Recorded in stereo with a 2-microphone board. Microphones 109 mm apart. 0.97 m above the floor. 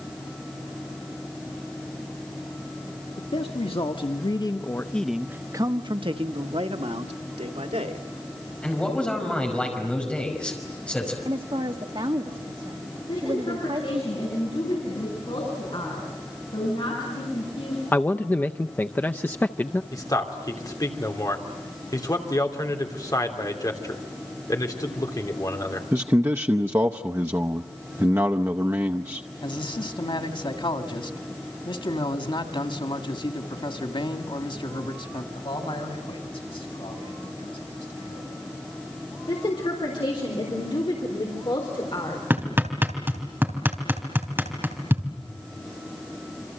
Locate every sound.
3.2 s a man speaking: 65° left (ahead or behind), 2 m; by 8.1 s 75° right (ahead or behind), 3 m
8.6 s a man speaking: 10° left (ahead or behind), 5 m
11.2 s a woman speaking: 50° right (ahead or behind), 1.6 m
13.1 s a woman speaking: 50° left (ahead or behind), 7.5 m
17.9 s a man speaking: 15° left (ahead or behind), 0.5 m
19.9 s a man speaking: 35° left (ahead or behind), 3 m
25.9 s a man speaking: 25° right (ahead or behind), 0.7 m
29.4 s a man speaking: 50° left (ahead or behind), 1.9 m
35.4 s a man speaking: 55° left (ahead or behind), 7 m
39.3 s a woman speaking: 45° left (ahead or behind), 4 m
42.3 s hammering: 20° right (ahead or behind), 3 m